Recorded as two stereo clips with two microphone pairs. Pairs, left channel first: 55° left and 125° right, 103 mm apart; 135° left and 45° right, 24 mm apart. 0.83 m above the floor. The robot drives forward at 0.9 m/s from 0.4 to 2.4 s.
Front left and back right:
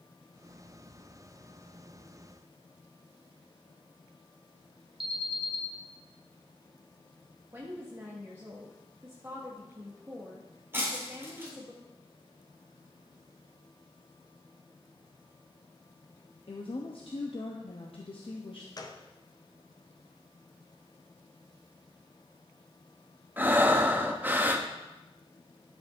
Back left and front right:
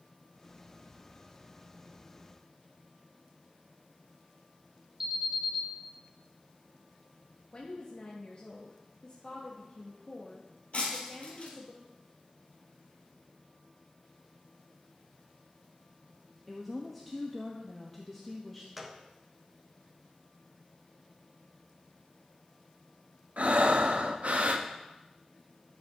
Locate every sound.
5.0 s an alarm: 110° right, 1.2 m
7.5 s a woman speaking: 175° left, 1.1 m
10.7 s breaking glass: 165° left, 2 m
16.5 s a woman speaking: 50° left, 0.8 m
18.8 s a gunshot: 40° left, 0.6 m
23.4 s breathing: 55° right, 0.6 m